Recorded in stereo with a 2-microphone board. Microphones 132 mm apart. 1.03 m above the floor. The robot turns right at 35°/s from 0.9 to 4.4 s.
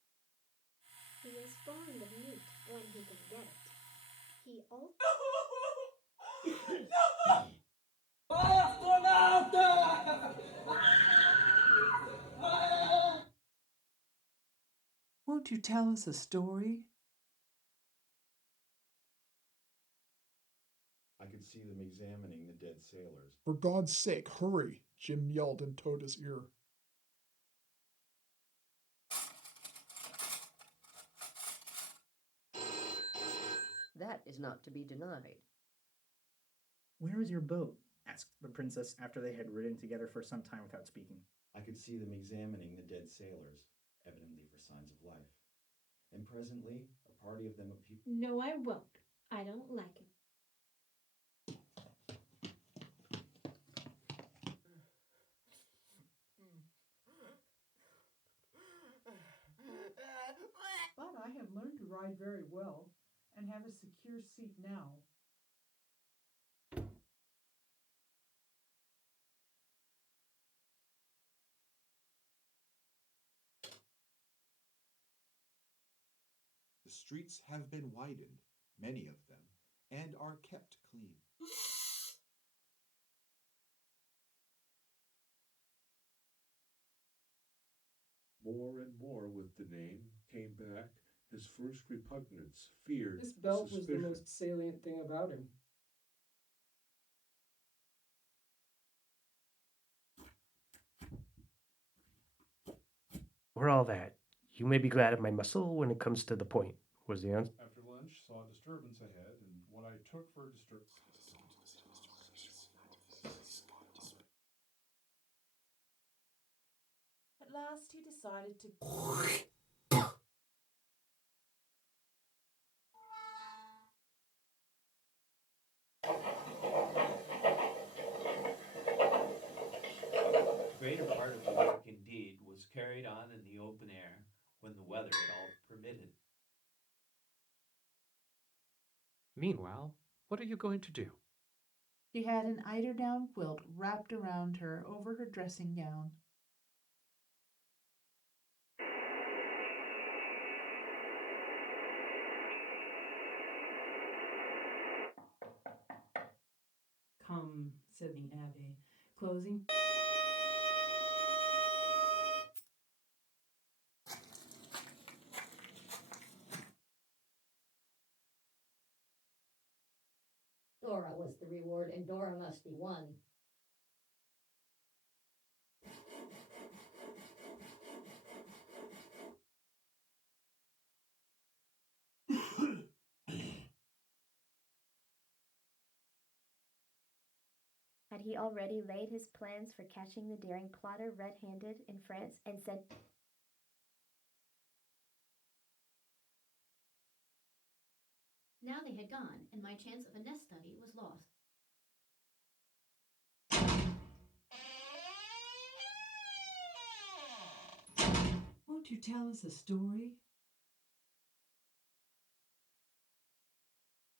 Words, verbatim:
He is fond of meat when he can get it. He also... Won't you tell us a story? I could see them examining the dead sailors. For God's sake, hurry, Jim yelled in Toda's ear. That is not to be denied. Where is your boat? Asked the princess after they had ridden together for some time without speaking. I could see them examining the dead sailors, evidently for signs of life. And presently, a party of them appeared. No, I won't. I don't like it. But I have learned to ride very well, and have a secure seat now. The streets have been widened, many of them, and are kept clean. More and more with the name came back his first repugnance, fear, This belt suspicion. was the most salient thing about him. For all that, you may be glad of my muscle when it comes to the point, was the answer. After lunch, saw a disturbance ahead, and what I took for a disturbance. At last he decided to... The greater part of the work, indeed, was carried on in the open air when the weather at all permitted. Meanwhile, what are you going to do? She had an eiderdown quilt wrapped around her over her dressing gown. Come, said the Abbé, closing. Dora was the reward, and Dora must be won. Had he already laid his plans for catching the daring plotter red-handed in France and said... Now they had gone, and my chance of a nest study was lost. Won't you tell us a story?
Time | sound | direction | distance
1.2 | a woman speaking | 55° right | 2.5 m
5.0 | a scream | 40° left (ahead or behind) | 3 m
6.4 | a cough | 55° left (ahead or behind) | 6.5 m
8.3 | a scream | 55° left (ahead or behind) | 1.8 m
15.3 | a woman speaking | 25° right (ahead or behind) | 0.9 m
21.2 | a man speaking | 80° left | 3 m
23.5 | a woman speaking | 65° right (ahead or behind) | 0.6 m
29.1 | cutlery clinking | 40° left (ahead or behind) | 3 m
32.5 | a phone ringing | 70° left (ahead or behind) | 5 m
34.0 | a woman speaking | 25° left (ahead or behind) | 0.8 m
37.0 | a man speaking | 5° right (ahead or behind) | 0.8 m
41.5 | a man speaking | 75° left (ahead or behind) | 3 m
48.0 | a woman speaking | 90° left | 3.5 m
51.5 | running footsteps | 55° left (ahead or behind) | 3.5 m
54.6 | crying | 35° right (ahead or behind) | 1.1 m
61.0 | a woman speaking | 45° left (ahead or behind) | 2.5 m
66.7 | a cupboard door | 10° right (ahead or behind) | 0.6 m
73.6 | typing on a keyboard | 85° left | 3.5 m
76.8 | a man speaking | 55° left (ahead or behind) | 1.1 m
81.4 | breathing | 50° left (ahead or behind) | 0.7 m
88.4 | a man speaking | 85° left | 7 m
93.2 | a woman speaking | 60° left (ahead or behind) | 2.5 m
100.2 | tearing paper | 55° left (ahead or behind) | 5.5 m
103.6 | a man speaking | 10° left (ahead or behind) | 0.5 m
107.6 | a man speaking | 60° left (ahead or behind) | 5 m
110.9 | whispering | 50° right (ahead or behind) | 1.4 m
113.2 | a drawer | 80° left | 3.5 m
117.4 | a woman speaking | 35° left (ahead or behind) | 1.8 m
118.8 | throat clearing | 35° left (ahead or behind) | 3 m
122.9 | a squeak | 30° left (ahead or behind) | 1.2 m
126.0 | writing | 45° left (ahead or behind) | 2.5 m
130.7 | a man speaking | 75° left (ahead or behind) | 2.5 m
135.1 | a bell | 85° left | 7 m
139.4 | a man speaking | 10° right (ahead or behind) | 0.7 m
142.1 | a woman speaking | 25° left (ahead or behind) | 1.3 m
148.8 | a buzzer | 80° left | 5 m
155.2 | knocking | 70° left (ahead or behind) | 1.5 m
157.2 | a woman speaking | 75° left (ahead or behind) | 4.5 m
159.7 | a violin | 50° left (ahead or behind) | 1.7 m
162.5 | a rattle | 20° left (ahead or behind) | 0.7 m
164.1 | footsteps | 25° left (ahead or behind) | 1.9 m
170.8 | a woman speaking | 65° left (ahead or behind) | 3.5 m
175.8 | sawing | 75° left (ahead or behind) | 5.5 m
182.3 | a cough | 60° left (ahead or behind) | 6 m
188.1 | a woman speaking | 10° left (ahead or behind) | 1.1 m
192.9 | a drawer | 75° left (ahead or behind) | 5 m
198.6 | a woman speaking | 80° left | 6 m
203.5 | a door slam | 85° left | 4 m
208.7 | a woman speaking | 55° left (ahead or behind) | 5.5 m